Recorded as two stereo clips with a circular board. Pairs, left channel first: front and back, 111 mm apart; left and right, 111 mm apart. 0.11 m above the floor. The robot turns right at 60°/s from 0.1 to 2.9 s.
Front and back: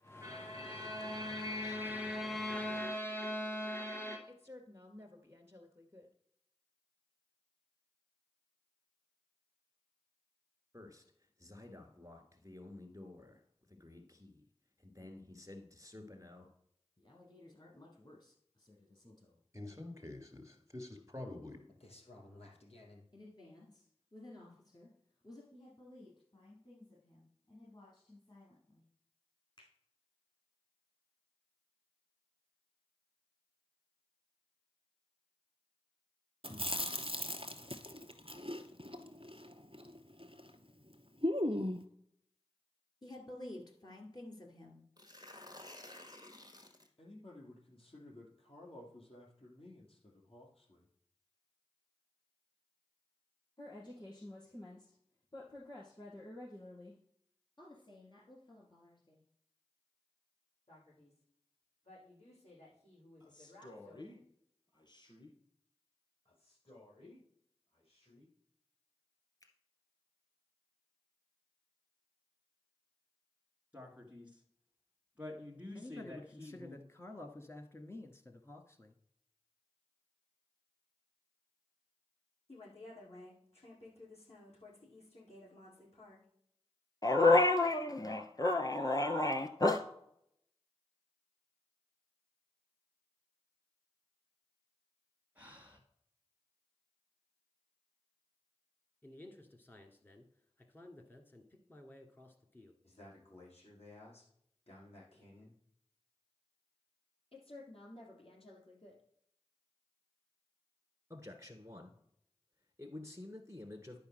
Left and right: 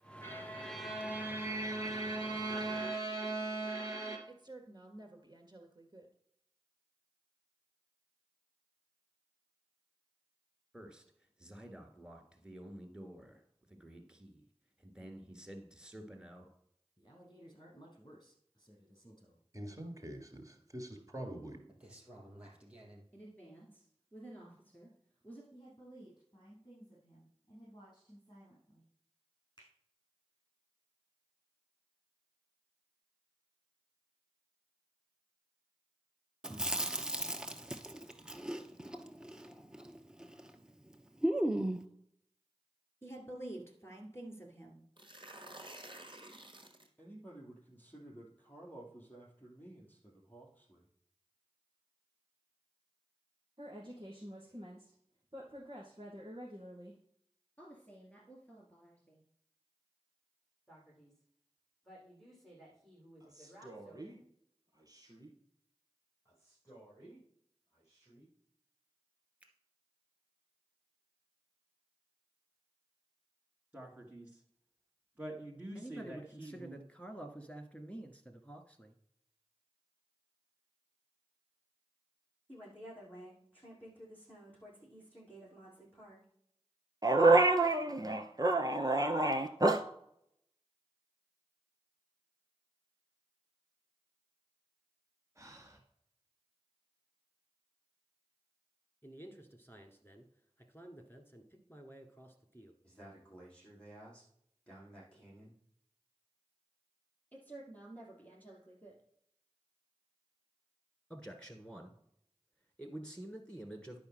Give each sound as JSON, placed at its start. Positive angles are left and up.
{"t": 0.2, "sound": "a violin", "azimuth_deg": 145, "distance_m": 2.0}
{"t": 4.3, "sound": "a woman speaking", "azimuth_deg": -120, "distance_m": 1.7}
{"t": 10.7, "sound": "a man speaking", "azimuth_deg": -165, "distance_m": 1.6}
{"t": 17.0, "sound": "a man speaking", "azimuth_deg": 40, "distance_m": 4.0}
{"t": 19.5, "sound": "a man speaking", "azimuth_deg": -135, "distance_m": 1.8}
{"t": 21.7, "sound": "a man speaking", "azimuth_deg": -10, "distance_m": 3.0}
{"t": 23.1, "sound": "a woman speaking", "azimuth_deg": 25, "distance_m": 2.0}
{"t": 25.5, "sound": "a woman speaking", "azimuth_deg": 40, "distance_m": 4.0}
{"t": 29.6, "sound": "a finger snap", "azimuth_deg": 40, "distance_m": 4.5}
{"t": 36.4, "sound": "chewing", "azimuth_deg": -170, "distance_m": 0.8}
{"t": 43.0, "sound": "a woman speaking", "azimuth_deg": 30, "distance_m": 2.0}
{"t": 45.0, "sound": "tearing paper", "azimuth_deg": -125, "distance_m": 1.4}
{"t": 47.0, "sound": "a man speaking", "azimuth_deg": 15, "distance_m": 3.0}
{"t": 53.6, "sound": "a woman speaking", "azimuth_deg": -45, "distance_m": 2.5}
{"t": 57.6, "sound": "a woman speaking", "azimuth_deg": 15, "distance_m": 2.0}
{"t": 60.7, "sound": "a man speaking", "azimuth_deg": 5, "distance_m": 7.0}
{"t": 63.2, "sound": "a man speaking", "azimuth_deg": -40, "distance_m": 2.0}
{"t": 66.2, "sound": "a man speaking", "azimuth_deg": 30, "distance_m": 5.5}
{"t": 69.4, "sound": "a finger snap", "azimuth_deg": -25, "distance_m": 1.5}
{"t": 73.7, "sound": "a man speaking", "azimuth_deg": -135, "distance_m": 1.7}
{"t": 75.8, "sound": "a man speaking", "azimuth_deg": 25, "distance_m": 1.1}
{"t": 82.5, "sound": "a woman speaking", "azimuth_deg": 15, "distance_m": 6.0}
{"t": 87.0, "sound": "a dog barking", "azimuth_deg": -45, "distance_m": 0.8}
{"t": 95.3, "sound": "breathing", "azimuth_deg": -120, "distance_m": 1.6}
{"t": 99.0, "sound": "a man speaking", "azimuth_deg": 50, "distance_m": 1.4}
{"t": 102.8, "sound": "a man speaking", "azimuth_deg": 10, "distance_m": 6.0}
{"t": 107.3, "sound": "a woman speaking", "azimuth_deg": 15, "distance_m": 3.5}
{"t": 111.1, "sound": "a man speaking", "azimuth_deg": 160, "distance_m": 1.2}